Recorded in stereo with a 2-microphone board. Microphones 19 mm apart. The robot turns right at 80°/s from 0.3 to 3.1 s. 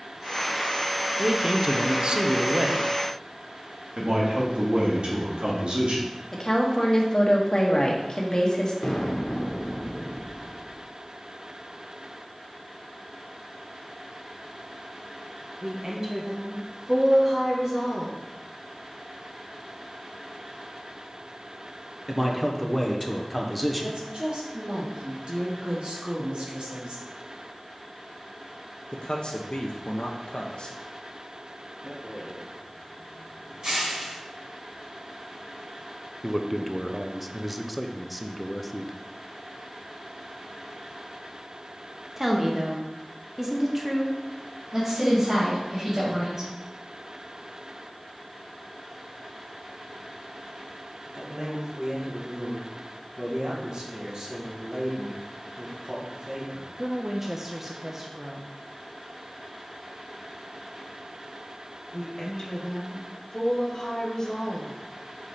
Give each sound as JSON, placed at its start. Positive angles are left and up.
{"t": 1.2, "sound": "a man speaking", "azimuth_deg": -160, "distance_m": 0.6}
{"t": 4.0, "sound": "a man speaking", "side_deg": -75, "distance_m": 1.7}
{"t": 6.3, "sound": "a woman speaking", "side_deg": 40, "distance_m": 1.2}
{"t": 8.8, "sound": "an explosion", "side_deg": 55, "distance_m": 1.3}
{"t": 15.6, "sound": "a woman speaking", "side_deg": -35, "distance_m": 1.0}
{"t": 22.1, "sound": "a man speaking", "side_deg": -5, "distance_m": 1.0}
{"t": 23.8, "sound": "a woman speaking", "side_deg": -70, "distance_m": 2.0}
{"t": 28.9, "sound": "a man speaking", "side_deg": 60, "distance_m": 0.7}
{"t": 31.8, "sound": "a rattle", "side_deg": -40, "distance_m": 3.0}
{"t": 36.2, "sound": "a man speaking", "side_deg": -5, "distance_m": 0.6}
{"t": 42.2, "sound": "a woman speaking", "side_deg": -20, "distance_m": 1.2}
{"t": 44.7, "sound": "a woman speaking", "side_deg": -25, "distance_m": 3.0}
{"t": 51.1, "sound": "a man speaking", "side_deg": -45, "distance_m": 1.6}
{"t": 56.8, "sound": "a woman speaking", "side_deg": -20, "distance_m": 0.6}
{"t": 61.9, "sound": "a woman speaking", "side_deg": 40, "distance_m": 1.6}